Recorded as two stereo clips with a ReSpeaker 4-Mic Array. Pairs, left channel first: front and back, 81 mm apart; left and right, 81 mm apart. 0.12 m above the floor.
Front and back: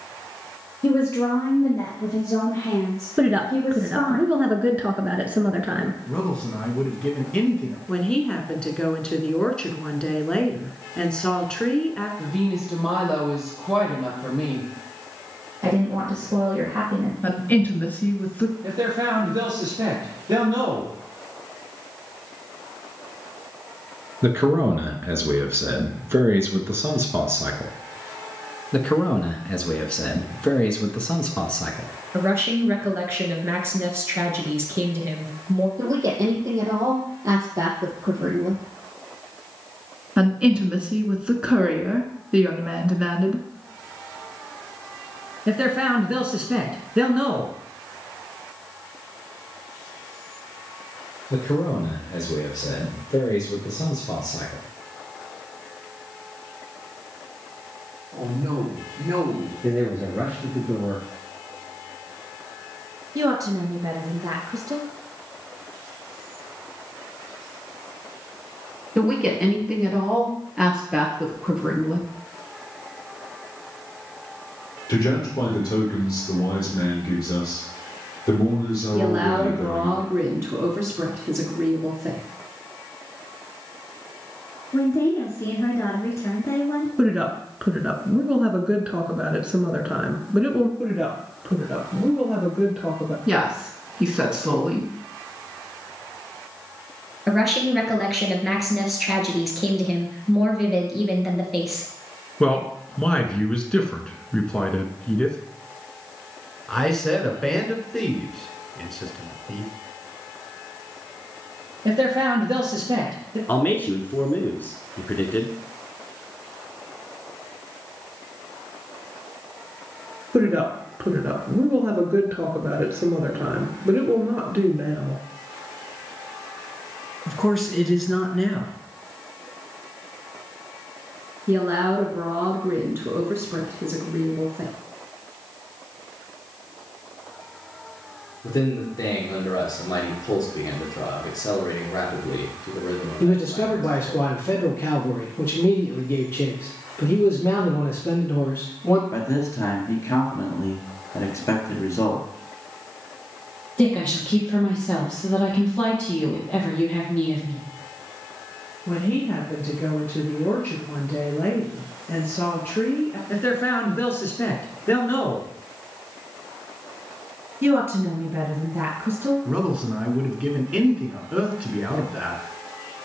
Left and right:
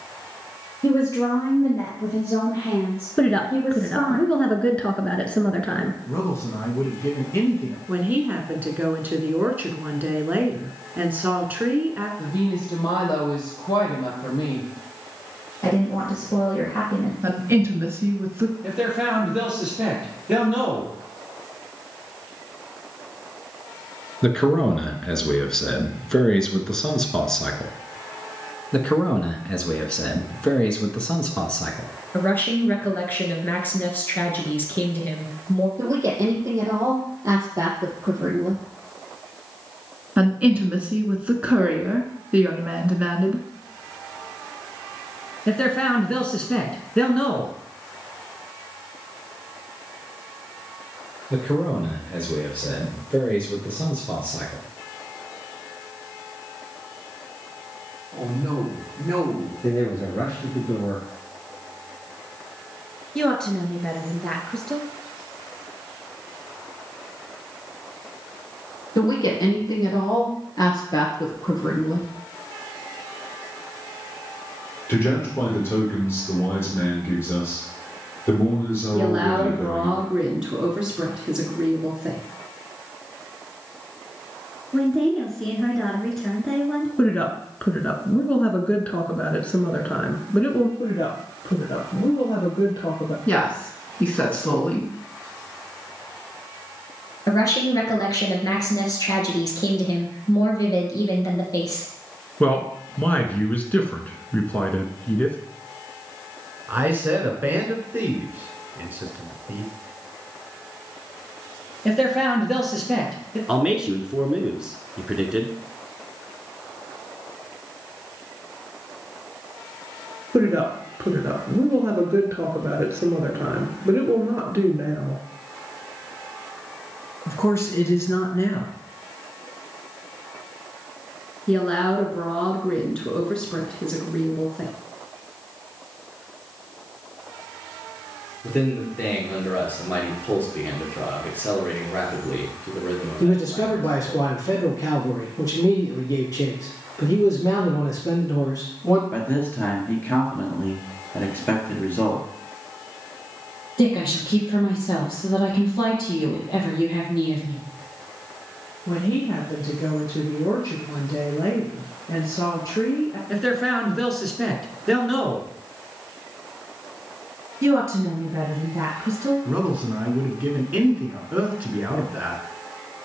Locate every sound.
0.8 s a woman speaking: 50° left, 2.5 m
3.2 s a woman speaking: 140° left, 1.1 m
6.1 s a man speaking: 70° left, 1.6 m
7.9 s a woman speaking: 60° right, 1.1 m
12.2 s a woman speaking: 90° left, 3.5 m
15.6 s a woman speaking: 140° left, 3 m
17.2 s a woman speaking: 55° right, 1.3 m
18.6 s a man speaking: 170° right, 3.5 m
24.2 s a man speaking: 165° left, 1.2 m
28.7 s a man speaking: 45° left, 1.0 m
32.1 s a woman speaking: 140° left, 1.7 m
35.8 s a woman speaking: 140° right, 3.5 m
40.2 s a woman speaking: 125° right, 1.1 m
45.5 s a man speaking: 135° left, 1.1 m
51.3 s a man speaking: 15° left, 2 m
58.1 s a man speaking: 170° right, 4.5 m
59.6 s a man speaking: 120° left, 2 m
63.1 s a woman speaking: 170° left, 1.6 m
69.0 s a woman speaking: 100° left, 2.5 m
74.9 s a man speaking: 30° left, 3.5 m
78.9 s a woman speaking: 160° right, 1.7 m
84.7 s a woman speaking: 5° left, 1.3 m
87.0 s a woman speaking: 125° left, 1.1 m
90.8 s a woman speaking: 95° left, 2.5 m
93.3 s a woman speaking: 115° left, 1.7 m
97.3 s a woman speaking: 90° left, 2 m
102.4 s a man speaking: 60° left, 1.1 m
106.7 s a man speaking: 80° right, 1.4 m
111.8 s a man speaking: straight behind, 3 m
113.5 s a man speaking: 20° right, 1.1 m
120.3 s a woman speaking: 135° right, 1.5 m
127.3 s a man speaking: 90° left, 1.3 m
131.5 s a woman speaking: 155° left, 1.4 m
138.4 s a man speaking: 25° left, 2.5 m
143.2 s a man speaking: 55° left, 3 m
149.1 s a man speaking: 30° left, 2.0 m
153.8 s a woman speaking: 70° left, 3.5 m
158.9 s a woman speaking: 65° left, 2.0 m
163.3 s a man speaking: 5° left, 1.4 m
167.6 s a woman speaking: 130° right, 2.5 m
169.4 s a man speaking: 130° right, 1.4 m